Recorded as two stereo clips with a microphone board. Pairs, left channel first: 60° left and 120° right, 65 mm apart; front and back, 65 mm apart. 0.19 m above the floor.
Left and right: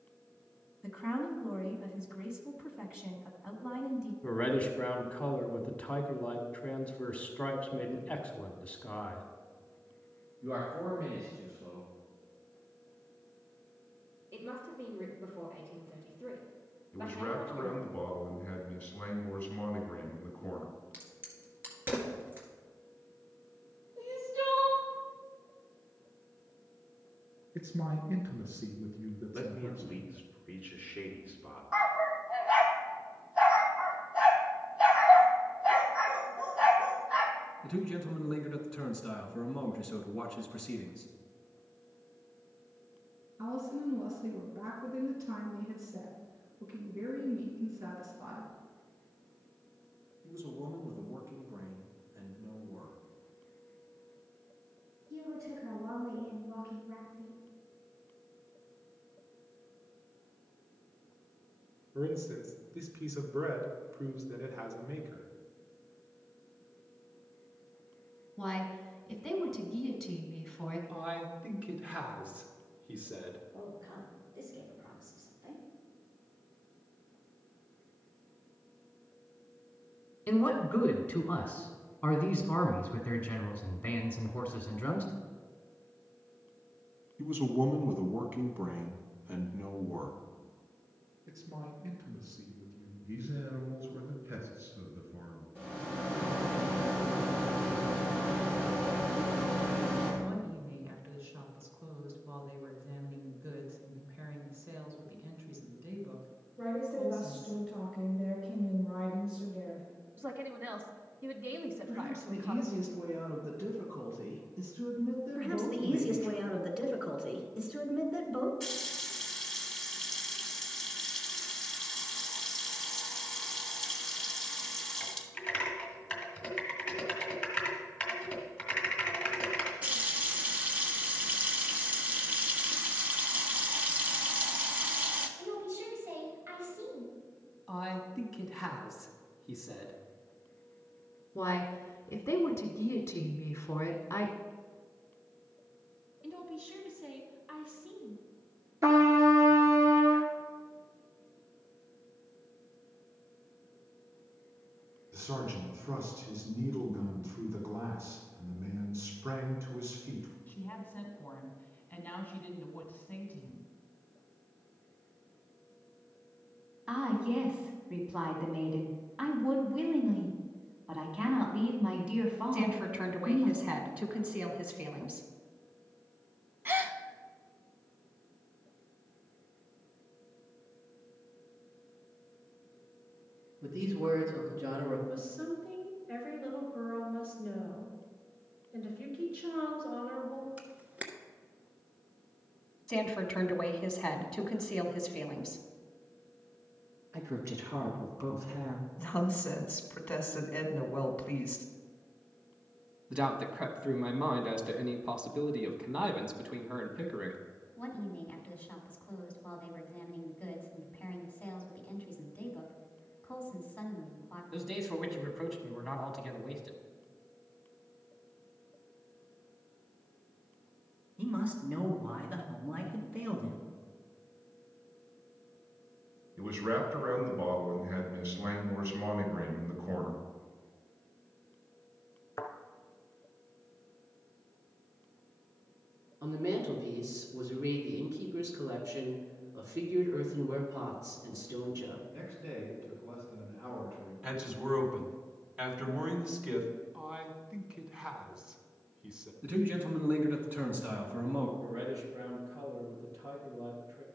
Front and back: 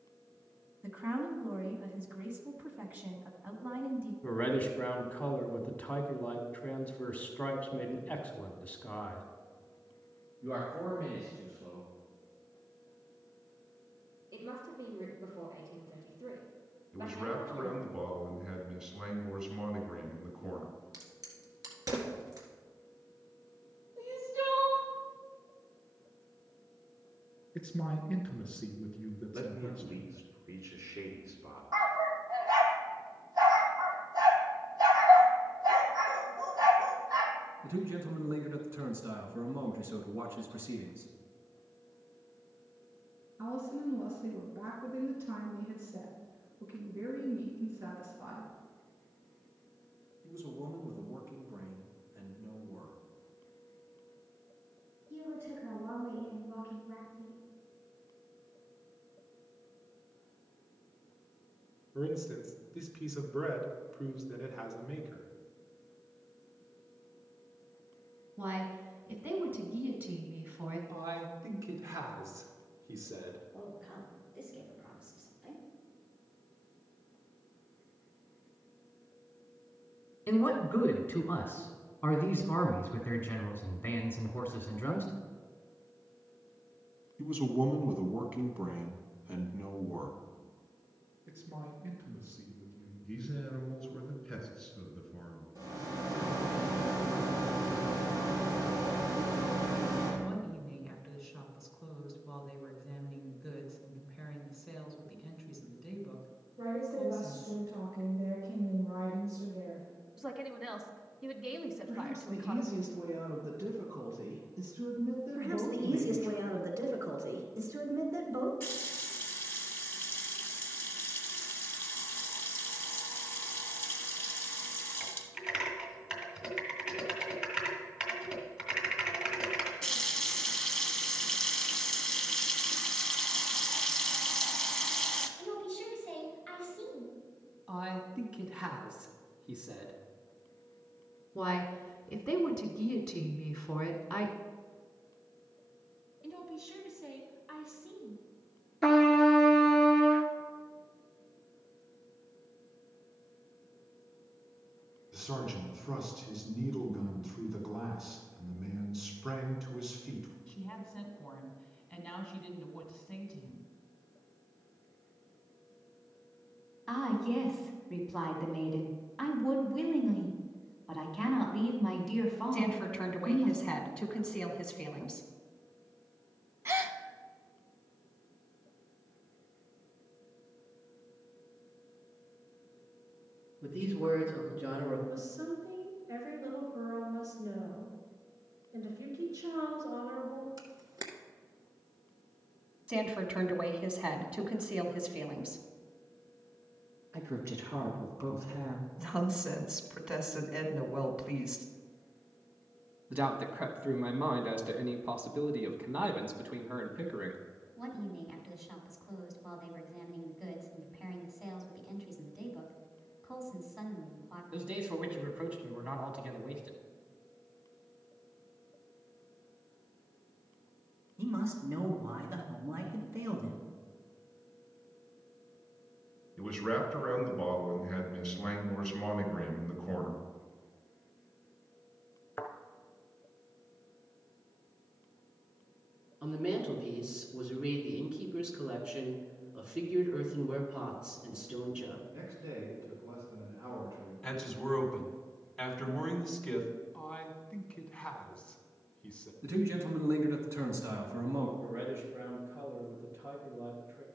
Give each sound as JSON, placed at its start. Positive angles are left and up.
{"t": 0.8, "sound": "a woman speaking", "azimuth_deg": 170, "distance_m": 1.4}
{"t": 4.2, "sound": "a man speaking", "azimuth_deg": 30, "distance_m": 1.1}
{"t": 10.4, "sound": "a man speaking", "azimuth_deg": -145, "distance_m": 3.0}
{"t": 14.3, "sound": "a woman speaking", "azimuth_deg": -160, "distance_m": 4.0}
{"t": 16.9, "sound": "a man speaking", "azimuth_deg": 115, "distance_m": 1.3}
{"t": 20.9, "sound": "a crack", "azimuth_deg": -170, "distance_m": 1.9}
{"t": 24.0, "sound": "crying", "azimuth_deg": -145, "distance_m": 2.5}
{"t": 27.6, "sound": "a man speaking", "azimuth_deg": -75, "distance_m": 2.5}
{"t": 29.3, "sound": "a man speaking", "azimuth_deg": 175, "distance_m": 1.9}
{"t": 31.7, "sound": "a dog barking", "azimuth_deg": 170, "distance_m": 1.5}
{"t": 37.6, "sound": "a man speaking", "azimuth_deg": 145, "distance_m": 2.0}
{"t": 43.4, "sound": "a woman speaking", "azimuth_deg": -130, "distance_m": 2.5}
{"t": 50.2, "sound": "a man speaking", "azimuth_deg": -145, "distance_m": 3.0}
{"t": 55.1, "sound": "a woman speaking", "azimuth_deg": -135, "distance_m": 2.5}
{"t": 62.0, "sound": "a man speaking", "azimuth_deg": -100, "distance_m": 1.7}
{"t": 68.4, "sound": "a woman speaking", "azimuth_deg": 150, "distance_m": 2.0}
{"t": 70.9, "sound": "a man speaking", "azimuth_deg": 175, "distance_m": 2.0}
{"t": 73.5, "sound": "a woman speaking", "azimuth_deg": -105, "distance_m": 3.5}
{"t": 80.3, "sound": "a man speaking", "azimuth_deg": 20, "distance_m": 1.4}
{"t": 87.2, "sound": "a man speaking", "azimuth_deg": -145, "distance_m": 1.2}
{"t": 91.3, "sound": "a man speaking", "azimuth_deg": -135, "distance_m": 2.5}
{"t": 93.0, "sound": "a man speaking", "azimuth_deg": -80, "distance_m": 2.0}
{"t": 95.5, "sound": "a rattle", "azimuth_deg": -170, "distance_m": 4.0}
{"t": 100.2, "sound": "a woman speaking", "azimuth_deg": -90, "distance_m": 2.0}
{"t": 106.6, "sound": "a woman speaking", "azimuth_deg": 160, "distance_m": 2.0}
{"t": 110.2, "sound": "a woman speaking", "azimuth_deg": -105, "distance_m": 1.2}
{"t": 111.9, "sound": "a woman speaking", "azimuth_deg": -150, "distance_m": 2.5}
{"t": 115.3, "sound": "a woman speaking", "azimuth_deg": 165, "distance_m": 1.8}
{"t": 118.6, "sound": "a running tap", "azimuth_deg": -20, "distance_m": 0.9}
{"t": 125.0, "sound": "typing on a keyboard", "azimuth_deg": 125, "distance_m": 1.8}
{"t": 129.8, "sound": "a running tap", "azimuth_deg": -75, "distance_m": 0.8}
{"t": 135.4, "sound": "a woman speaking", "azimuth_deg": -90, "distance_m": 3.0}
{"t": 137.7, "sound": "a man speaking", "azimuth_deg": 155, "distance_m": 1.0}
{"t": 141.3, "sound": "a woman speaking", "azimuth_deg": 70, "distance_m": 1.3}
{"t": 146.2, "sound": "a woman speaking", "azimuth_deg": -115, "distance_m": 1.4}
{"t": 148.8, "sound": "a trumpet", "azimuth_deg": -85, "distance_m": 0.9}
{"t": 155.1, "sound": "a man speaking", "azimuth_deg": -95, "distance_m": 1.8}
{"t": 160.5, "sound": "a woman speaking", "azimuth_deg": 65, "distance_m": 1.7}
{"t": 166.9, "sound": "a woman speaking", "azimuth_deg": -80, "distance_m": 1.2}
{"t": 172.5, "sound": "a woman speaking", "azimuth_deg": -70, "distance_m": 1.5}
{"t": 176.7, "sound": "a gasp", "azimuth_deg": -160, "distance_m": 0.6}
{"t": 183.6, "sound": "a man speaking", "azimuth_deg": -120, "distance_m": 2.5}
{"t": 185.1, "sound": "a woman speaking", "azimuth_deg": 175, "distance_m": 3.5}
{"t": 190.6, "sound": "a camera shutter", "azimuth_deg": 175, "distance_m": 0.9}
{"t": 192.9, "sound": "a woman speaking", "azimuth_deg": 130, "distance_m": 1.2}
{"t": 197.1, "sound": "a woman speaking", "azimuth_deg": -145, "distance_m": 2.0}
{"t": 199.0, "sound": "a woman speaking", "azimuth_deg": 115, "distance_m": 1.1}
{"t": 203.1, "sound": "a man speaking", "azimuth_deg": -165, "distance_m": 1.0}
{"t": 207.8, "sound": "a woman speaking", "azimuth_deg": 95, "distance_m": 1.5}
{"t": 214.5, "sound": "a man speaking", "azimuth_deg": 155, "distance_m": 1.3}
{"t": 221.2, "sound": "a man speaking", "azimuth_deg": -175, "distance_m": 2.0}
{"t": 226.4, "sound": "a man speaking", "azimuth_deg": -85, "distance_m": 2.0}
{"t": 232.4, "sound": "a thud", "azimuth_deg": 50, "distance_m": 0.9}
{"t": 236.2, "sound": "a woman speaking", "azimuth_deg": -105, "distance_m": 2.5}
{"t": 242.1, "sound": "a man speaking", "azimuth_deg": -155, "distance_m": 4.5}
{"t": 244.2, "sound": "a man speaking", "azimuth_deg": -80, "distance_m": 1.6}
{"t": 246.9, "sound": "a man speaking", "azimuth_deg": -55, "distance_m": 1.2}
{"t": 249.4, "sound": "a man speaking", "azimuth_deg": -170, "distance_m": 1.8}
{"t": 251.6, "sound": "a man speaking", "azimuth_deg": -130, "distance_m": 3.0}